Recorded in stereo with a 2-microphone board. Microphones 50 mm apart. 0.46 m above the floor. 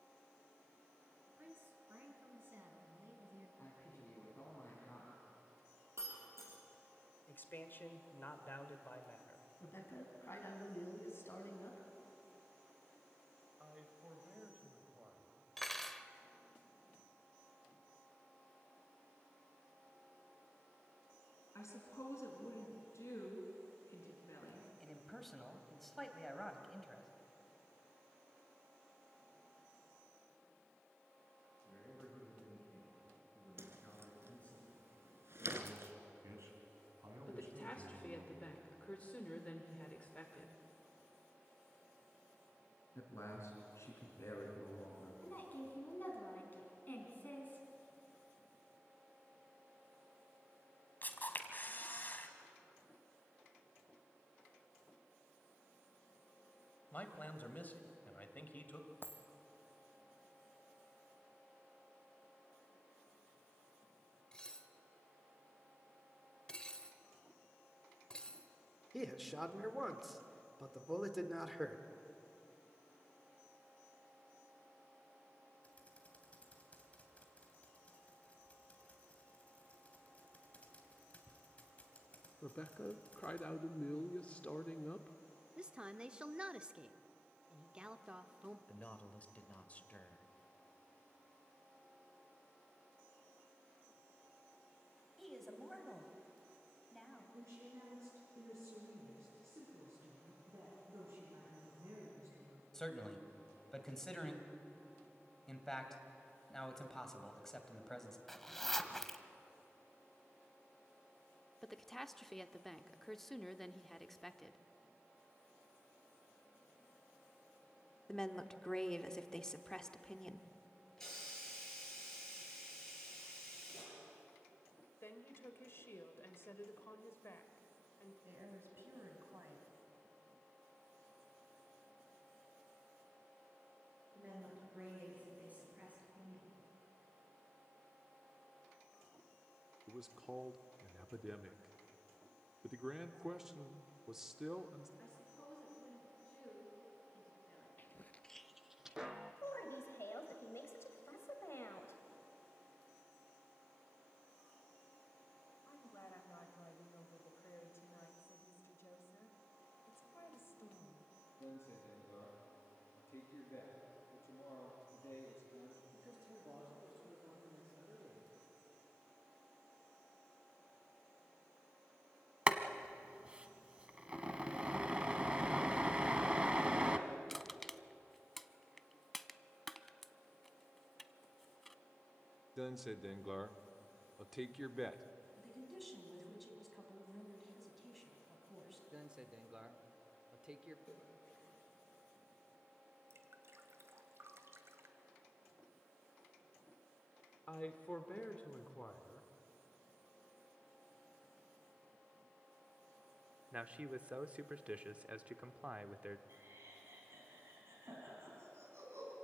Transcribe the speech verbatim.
Prince sprang from the saddle and laid his ear. I pity you with all my heart. Expansion not bounded by matter. Rebecca cried out, Amelia, starting up. I forbear to inquire. I suppose it wouldn't do, continued Melly. An impersonal and slightly ironic interest. Wherever he has been king, he Yes, I But the catastrophe at the bank occurred sooner than he had expected. At last, she could bear it no longer. And that gave him another idea. And he says, my plans are missing, and I think he took... He had shot me once, but the bullet did not hurt. Rebecca cried out, Amelia, starting up. This time they shall not escape. And he galloped off home. The Nautilus did not stir. He is immortal. Now, when she announced in the serenest, simplest way that, though she might have married him. Certainly, but considering, in fact, now it's impossible, except in the presence of... But the catastrophe at the bank occurred sooner than he had expected. The men looked grave as if they suppressed opinion. Then he took his shield and set it upon his back, and the air was pure and quiet. The men looked grave as if they suppressed opinion. It was called an epidemic. But the grand question was still... Un- I suppose it wouldn't do. Who are these hails that he makes such a fuss about? I'm glad I'm not driving over the prairie tonight, said Mister Joseph. It's quite a storm. Then said Edgar, take your bet. For tomorrow, today it's good. Because two bosses are coming in Saturday. Done, said Danglars. I'll take your bet. The condition with which it was coupled rendered hesitation, of course. Done, said Danglars. I'll take your bet. I forbear to inquire. Now she was so superstitious as to comply with their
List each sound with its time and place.
1.3 s a woman speaking: 45° right (ahead or behind), 4 m; by 3.5 s 50° right (ahead or behind), 2.5 m
3.6 s a man speaking: 40° left (ahead or behind), 4.5 m
6.0 s breaking glass: 75° right (ahead or behind), 6 m
7.3 s a man speaking: 45° left (ahead or behind), 1.7 m
9.6 s a woman speaking: 55° left (ahead or behind), 4 m
13.6 s a man speaking: 30° right (ahead or behind), 2.5 m
15.6 s cutlery clinking: 5° left (ahead or behind), 1.0 m
21.6 s a woman speaking: 80° left, 5 m
24.8 s a man speaking: centre (ahead or behind), 2.5 m
31.6 s a man speaking: 30° left (ahead or behind), 6 m
33.6 s a whoosh: 60° right (ahead or behind), 1.5 m
35.6 s a man speaking: 70° right (ahead or behind), 4 m
37.3 s a woman speaking: 30° left (ahead or behind), 1.7 m
43.0 s a man speaking: 70° left (ahead or behind), 5 m
45.2 s a woman speaking: 40° left (ahead or behind), 5 m
51.0 s a camera shutter: 40° left (ahead or behind), 1.7 m
56.9 s a man speaking: 35° left (ahead or behind), 1.9 m
59.0 s a dropped coin: 45° left (ahead or behind), 1.3 m
64.3 s dishes clattering: 15° left (ahead or behind), 1.2 m
68.9 s a man speaking: centre (ahead or behind), 1.2 m
75.6 s typing on a keyboard: 30° left (ahead or behind), 2.5 m
82.4 s a woman speaking: 30° left (ahead or behind), 0.7 m
85.6 s a woman speaking: 20° right (ahead or behind), 0.7 m
88.7 s a man speaking: 30° left (ahead or behind), 1.4 m
95.2 s a woman speaking: centre (ahead or behind), 3.5 m
97.3 s a woman speaking: 80° right, 6.5 m
102.7 s a man speaking: 10° left (ahead or behind), 2.5 m
108.3 s a zipper: 5° left (ahead or behind), 1.1 m
111.6 s a woman speaking: 5° left (ahead or behind), 0.7 m
118.1 s a woman speaking: 15° left (ahead or behind), 1.0 m
121.0 s a hiss: 10° left (ahead or behind), 8.5 m
125.0 s a woman speaking: 55° left (ahead or behind), 1.6 m
128.2 s a woman speaking: 55° right (ahead or behind), 3.5 m
134.2 s a woman speaking: 30° right (ahead or behind), 9 m
139.9 s a man speaking: 10° right (ahead or behind), 0.8 m
145.0 s a woman speaking: 20° left (ahead or behind), 7 m
147.8 s footsteps: 45° left (ahead or behind), 0.6 m; by 149.3 s 20° right (ahead or behind), 1.9 m
149.4 s a woman speaking: 65° left (ahead or behind), 2 m
155.7 s a woman speaking: 60° left (ahead or behind), 2.5 m
161.4 s a man speaking: 55° left (ahead or behind), 8 m
165.9 s a man speaking: 60° right (ahead or behind), 8.5 m
172.5 s boiling: 20° right (ahead or behind), 1.1 m
177.3 s crushing: 5° left (ahead or behind), 0.5 m
182.6 s a man speaking: 5° right (ahead or behind), 0.8 m
185.4 s a woman speaking: centre (ahead or behind), 3.5 m
188.9 s a man speaking: 20° right (ahead or behind), 1.0 m
190.9 s a splash: 15° left (ahead or behind), 9.5 m
193.1 s dripping: 65° right (ahead or behind), 1.5 m
197.5 s a man speaking: 30° left (ahead or behind), 1.1 m
203.5 s a man speaking: 30° right (ahead or behind), 0.7 m
206.3 s laughter: 65° right (ahead or behind), 4 m